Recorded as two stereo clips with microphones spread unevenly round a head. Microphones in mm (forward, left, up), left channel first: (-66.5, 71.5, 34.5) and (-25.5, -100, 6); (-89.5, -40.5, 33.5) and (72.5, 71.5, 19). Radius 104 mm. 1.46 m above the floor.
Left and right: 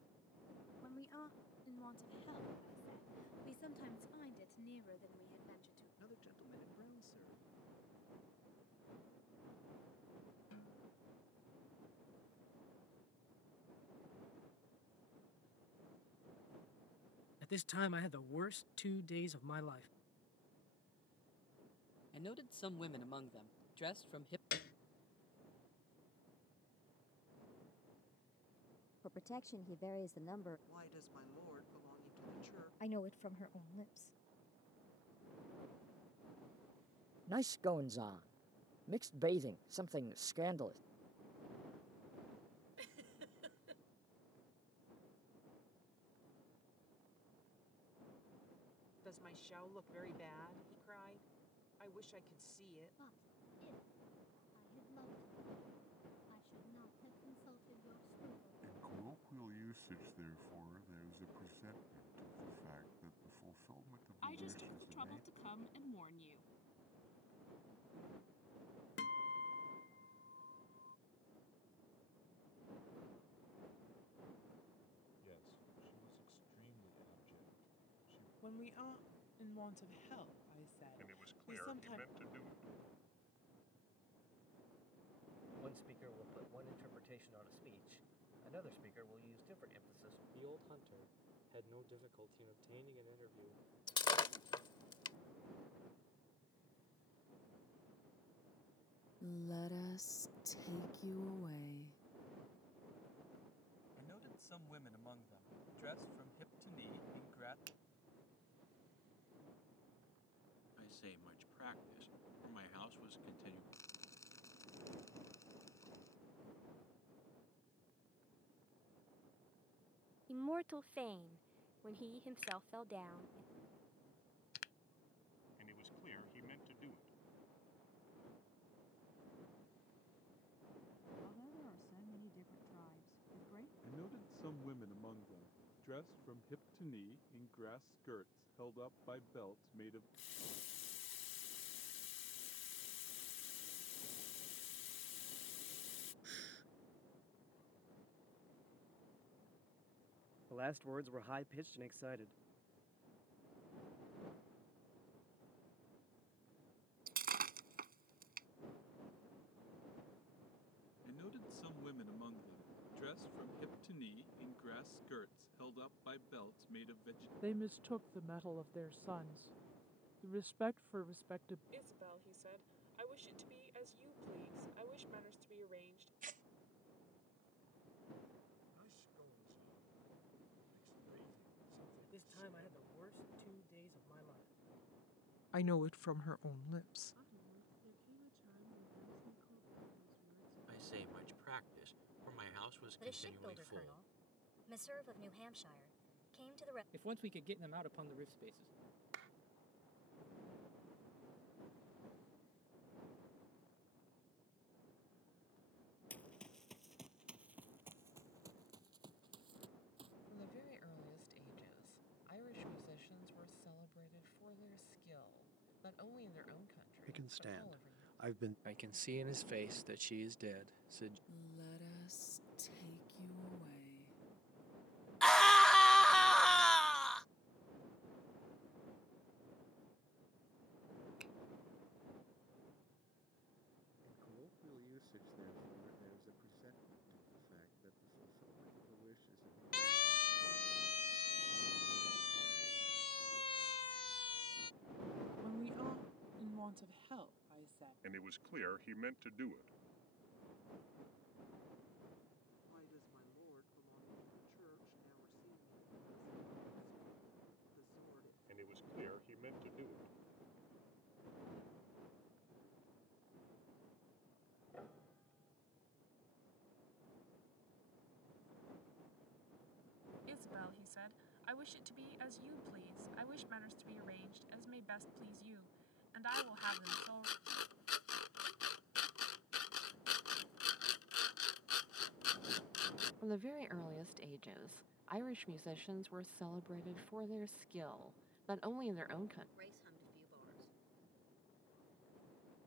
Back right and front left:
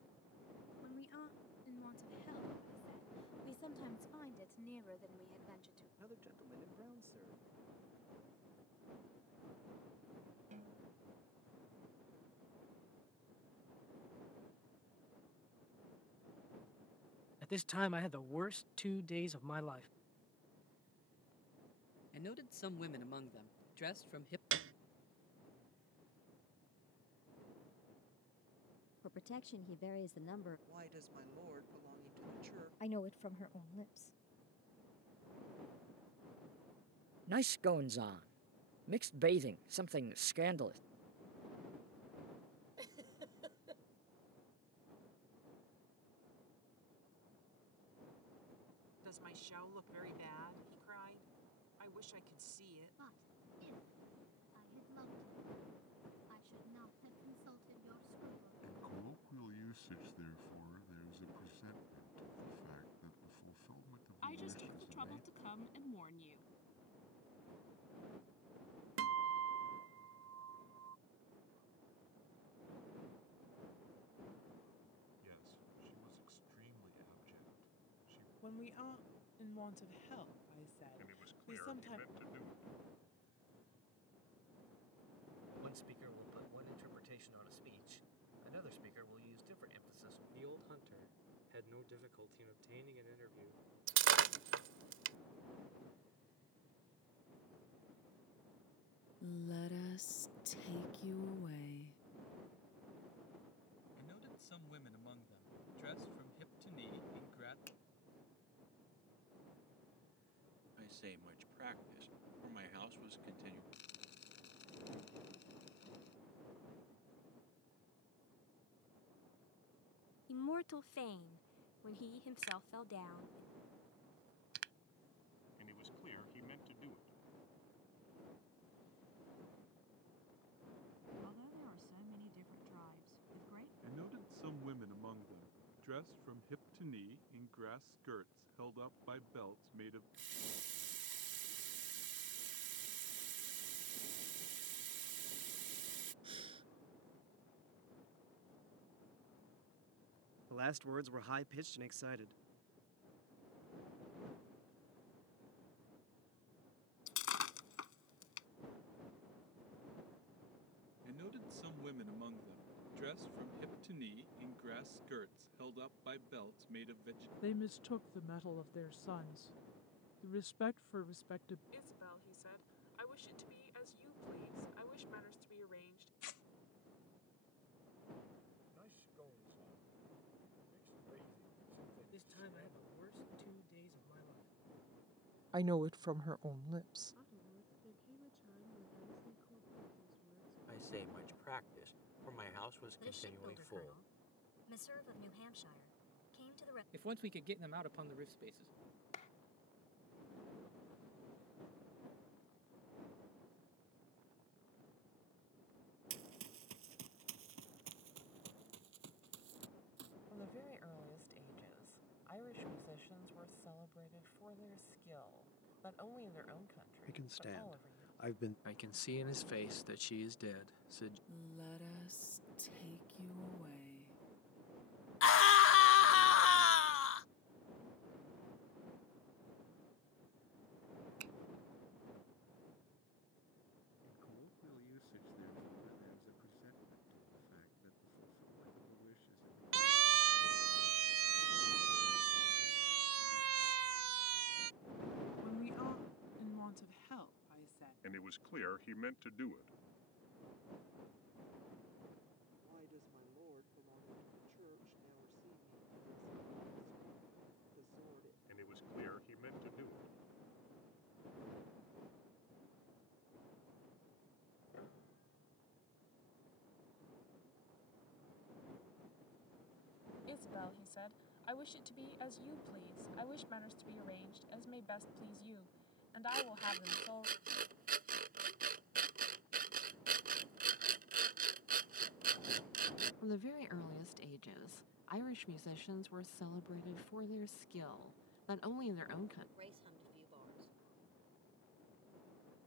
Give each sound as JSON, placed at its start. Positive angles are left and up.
{"t": 0.8, "sound": "a woman speaking", "azimuth_deg": 180}
{"t": 6.0, "sound": "a man speaking", "azimuth_deg": 115}
{"t": 10.5, "sound": "a snare drum", "azimuth_deg": 90}
{"t": 17.4, "sound": "a man speaking", "azimuth_deg": 130}
{"t": 22.1, "sound": "a man speaking", "azimuth_deg": 165}
{"t": 24.5, "sound": "a piano", "azimuth_deg": 55}
{"t": 29.0, "sound": "a woman speaking", "azimuth_deg": 180}
{"t": 30.7, "sound": "a woman speaking", "azimuth_deg": 80}
{"t": 32.8, "sound": "a woman speaking", "azimuth_deg": 155}
{"t": 37.3, "sound": "a man speaking", "azimuth_deg": -5}
{"t": 42.8, "sound": "a giggle", "azimuth_deg": -40}
{"t": 49.0, "sound": "a woman speaking", "azimuth_deg": 15}
{"t": 53.0, "sound": "a woman speaking", "azimuth_deg": 40}
{"t": 58.6, "sound": "a man speaking", "azimuth_deg": -155}
{"t": 64.2, "sound": "a woman speaking", "azimuth_deg": 155}
{"t": 69.0, "sound": "a guitar", "azimuth_deg": 60}
{"t": 75.2, "sound": "a man speaking", "azimuth_deg": 40}
{"t": 78.4, "sound": "a woman speaking", "azimuth_deg": 155}
{"t": 81.0, "sound": "a man speaking", "azimuth_deg": -170}
{"t": 85.6, "sound": "a man speaking", "azimuth_deg": 10}
{"t": 90.3, "sound": "a man speaking", "azimuth_deg": -5}
{"t": 93.9, "sound": "breaking glass", "azimuth_deg": 45}
{"t": 99.2, "sound": "a woman speaking", "azimuth_deg": 180}
{"t": 104.0, "sound": "a man speaking", "azimuth_deg": 180}
{"t": 107.7, "sound": "a finger snap", "azimuth_deg": -70}
{"t": 110.8, "sound": "a man speaking", "azimuth_deg": 75}
{"t": 113.7, "sound": "frying", "azimuth_deg": 175}
{"t": 120.3, "sound": "a woman speaking", "azimuth_deg": -160}
{"t": 122.4, "sound": "a pop", "azimuth_deg": 70}
{"t": 125.6, "sound": "a man speaking", "azimuth_deg": 155}
{"t": 131.2, "sound": "a woman speaking", "azimuth_deg": 25}
{"t": 133.8, "sound": "a man speaking", "azimuth_deg": 25}
{"t": 140.1, "sound": "a running tap", "azimuth_deg": 70}
{"t": 146.2, "sound": "breathing", "azimuth_deg": -35}
{"t": 150.5, "sound": "a man speaking", "azimuth_deg": 5}
{"t": 157.1, "sound": "breaking glass", "azimuth_deg": -120}
{"t": 161.1, "sound": "a man speaking", "azimuth_deg": 70}
{"t": 167.4, "sound": "a woman speaking", "azimuth_deg": -150}
{"t": 171.7, "sound": "a woman speaking", "azimuth_deg": -130}
{"t": 176.2, "sound": "tearing paper", "azimuth_deg": -120}
{"t": 178.7, "sound": "a man speaking", "azimuth_deg": -50}
{"t": 182.0, "sound": "a man speaking", "azimuth_deg": 180}
{"t": 185.5, "sound": "a woman speaking", "azimuth_deg": 105}
{"t": 187.2, "sound": "a woman speaking", "azimuth_deg": -55}
{"t": 190.7, "sound": "a man speaking", "azimuth_deg": -70}
{"t": 193.0, "sound": "a woman speaking", "azimuth_deg": -165}
{"t": 196.9, "sound": "a man speaking", "azimuth_deg": -15}
{"t": 199.1, "sound": "a clap", "azimuth_deg": -85}
{"t": 206.1, "sound": "running footsteps", "azimuth_deg": 30}
{"t": 210.3, "sound": "a woman speaking", "azimuth_deg": 135}
{"t": 217.1, "sound": "a man speaking", "azimuth_deg": -100}
{"t": 218.7, "sound": "a man speaking", "azimuth_deg": -120}
{"t": 221.3, "sound": "a woman speaking", "azimuth_deg": 135}
{"t": 225.2, "sound": "a scream", "azimuth_deg": -170}
{"t": 231.2, "sound": "a finger snap", "azimuth_deg": 15}
{"t": 234.0, "sound": "a man speaking", "azimuth_deg": -145}
{"t": 239.7, "sound": "a siren", "azimuth_deg": 50}
{"t": 245.4, "sound": "a woman speaking", "azimuth_deg": -140}
{"t": 248.0, "sound": "a man speaking", "azimuth_deg": -105}
{"t": 252.6, "sound": "a woman speaking", "azimuth_deg": 90}
{"t": 258.5, "sound": "a man speaking", "azimuth_deg": -130}
{"t": 264.7, "sound": "a piano", "azimuth_deg": -175}
{"t": 270.3, "sound": "a woman speaking", "azimuth_deg": -75}
{"t": 276.3, "sound": "an alarm clock", "azimuth_deg": 85}
{"t": 283.2, "sound": "a woman speaking", "azimuth_deg": -160}
{"t": 289.6, "sound": "a woman speaking", "azimuth_deg": -30}